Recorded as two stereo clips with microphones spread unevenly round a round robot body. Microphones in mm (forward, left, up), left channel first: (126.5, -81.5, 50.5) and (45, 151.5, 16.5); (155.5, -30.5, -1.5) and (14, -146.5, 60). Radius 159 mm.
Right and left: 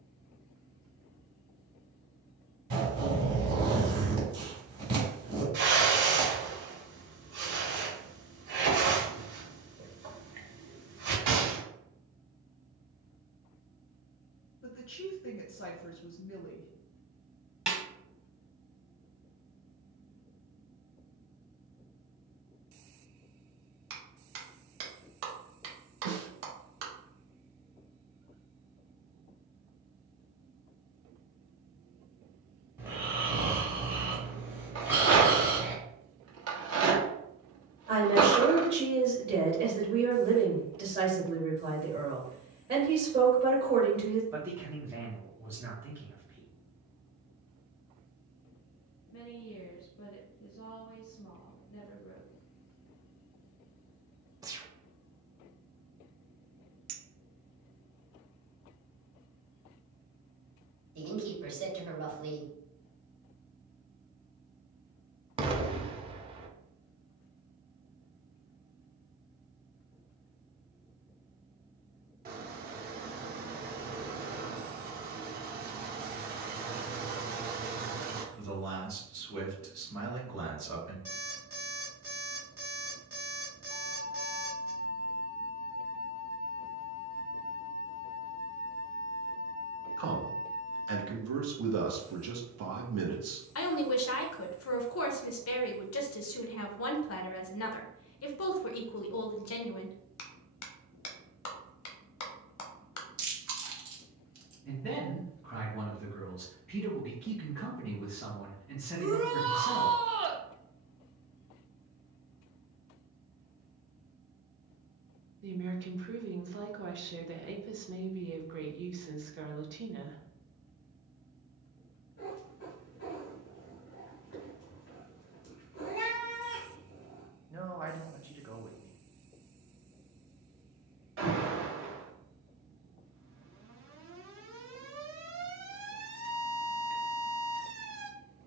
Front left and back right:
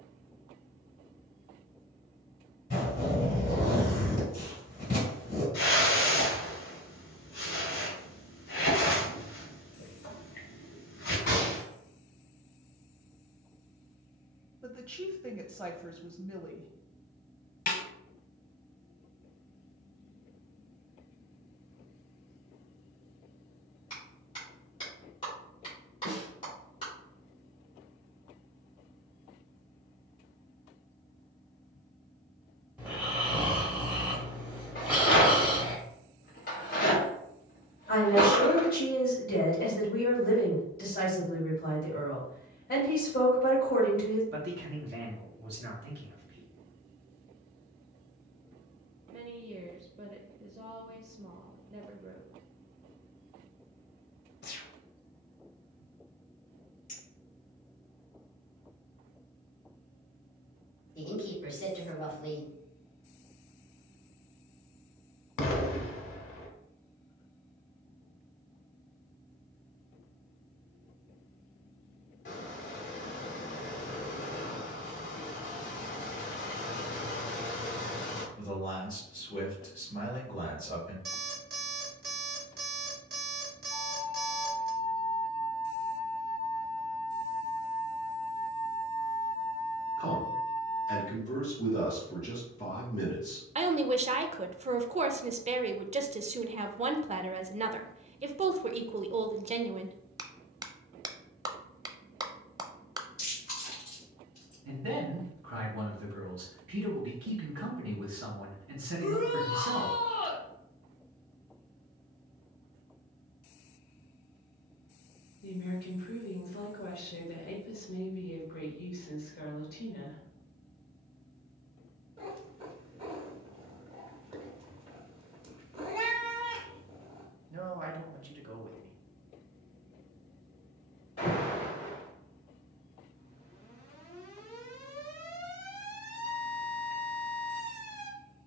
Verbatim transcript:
But the chief thing at Cypher's was Millie. "I am as sure that she is dead as that we are living," decisively replied the Earl, and he spoke but according to his... But the cunning Vandal was not thinking of Pete. Many years, but it is always small, never broke. The innkeeper said to her roughly, The last swift, smiling glance up and "Come and converse with us for just five minutes. I only wish I could, for of course Miss Barry would just as soon have one platter as another, if both were equally old and genuine." "And then," cried one of the girls, "Peter will be keeping company with someone and setting up for himself." The American provings likewise show that Apis may be of great use in Scarlatina. No, I don't want you to go with me.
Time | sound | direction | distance
2.7 | a zipper | 105° left | 2.0 m
5.5 | a whoosh | 70° left | 0.9 m
11.3 | a gunshot | 85° left | 1.7 m
14.6 | a woman speaking | 50° right | 0.7 m
17.7 | a snare drum | 10° left | 0.9 m
23.9 | a clap | 95° left | 1.1 m
26.1 | a snare drum | 110° left | 2.0 m
32.8 | snoring | 160° right | 0.7 m
34.8 | a rattle | 90° left | 1.3 m
37.9 | a woman speaking | 70° left | 1.6 m
44.3 | a man speaking | straight behind | 0.8 m
49.1 | a woman speaking | 75° right | 0.7 m
54.4 | a gunshot | 35° left | 0.7 m
56.9 | a clink | 95° left | 0.9 m
61.0 | a woman speaking | 105° left | 1.9 m
65.4 | an explosion | 35° left | 0.6 m
72.2 | a squeak | 65° left | 0.6 m
78.3 | a man speaking | 100° left | 1.9 m
81.0 | an alarm clock | 165° right | 0.6 m
83.7 | a flute | 160° left | 0.8 m
90.0 | a man speaking | 105° left | 1.0 m
93.5 | a woman speaking | 75° right | 0.6 m
100.2 | a clap | 65° right | 0.6 m
103.2 | chewing | 105° left | 1.2 m
104.7 | a man speaking | 160° right | 0.8 m
109.0 | a shout | 75° left | 0.8 m
115.4 | a woman speaking | 65° left | 1.0 m
122.2 | a cat meowing | 110° right | 1.0 m
127.5 | a man speaking | 170° left | 0.5 m
131.2 | an alarm | 90° left | 1.5 m